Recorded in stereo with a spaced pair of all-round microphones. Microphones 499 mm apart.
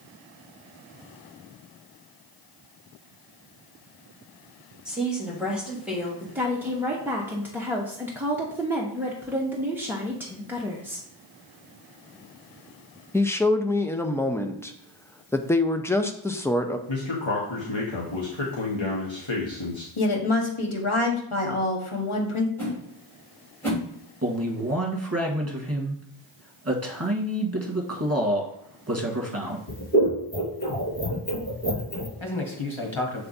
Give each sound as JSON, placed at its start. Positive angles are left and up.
{"t": 4.8, "sound": "a woman speaking", "side_deg": 0, "distance_m": 2.5}
{"t": 6.3, "sound": "a woman speaking", "side_deg": -5, "distance_m": 0.8}
{"t": 13.1, "sound": "a man speaking", "side_deg": 5, "distance_m": 0.5}
{"t": 16.9, "sound": "a man speaking", "side_deg": 65, "distance_m": 1.3}
{"t": 20.0, "sound": "a woman speaking", "side_deg": 75, "distance_m": 1.3}
{"t": 22.6, "sound": "a whoosh", "side_deg": 5, "distance_m": 3.5}
{"t": 24.2, "sound": "a man speaking", "side_deg": -30, "distance_m": 1.5}
{"t": 29.7, "sound": "scissors", "side_deg": 20, "distance_m": 3.5}
{"t": 32.2, "sound": "a man speaking", "side_deg": 70, "distance_m": 1.5}